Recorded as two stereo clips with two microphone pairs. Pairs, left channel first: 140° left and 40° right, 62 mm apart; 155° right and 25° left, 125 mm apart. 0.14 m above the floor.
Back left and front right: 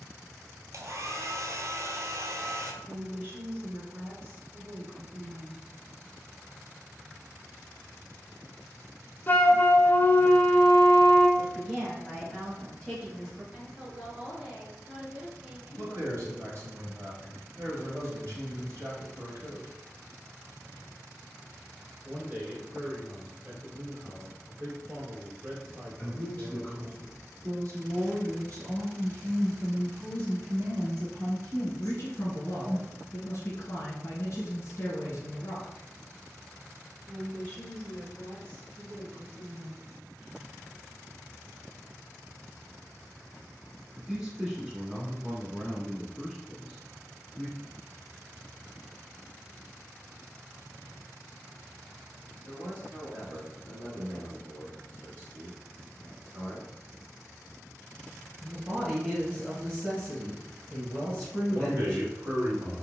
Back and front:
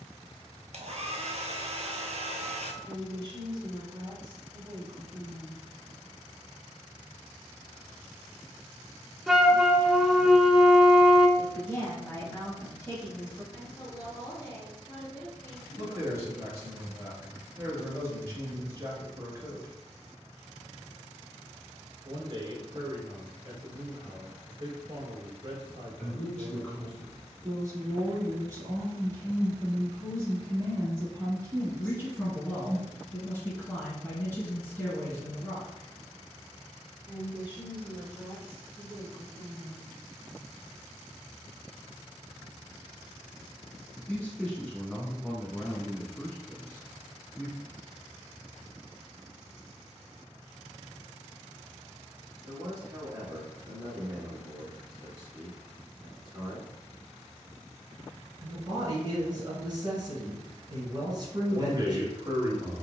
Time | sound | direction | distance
0.7 | a hair dryer | 5° right | 0.5 m
2.8 | a woman speaking | 5° right | 1.4 m
9.3 | a flute | 120° left | 0.5 m
11.4 | a woman speaking | 170° right | 1.6 m
13.5 | a woman speaking | 125° right | 1.7 m
15.8 | a man speaking | 30° right | 1.8 m
22.1 | a man speaking | 5° right | 1.9 m
26.0 | a man speaking | 155° left | 1.4 m
27.4 | a woman speaking | 35° right | 1.8 m
31.8 | a man speaking | 155° left | 1.5 m
37.0 | a woman speaking | 80° left | 1.4 m
44.0 | a man speaking | 105° right | 1.3 m
52.4 | a man speaking | 5° right | 1.6 m
58.4 | a man speaking | 40° left | 1.3 m
61.5 | a man speaking | 25° right | 1.7 m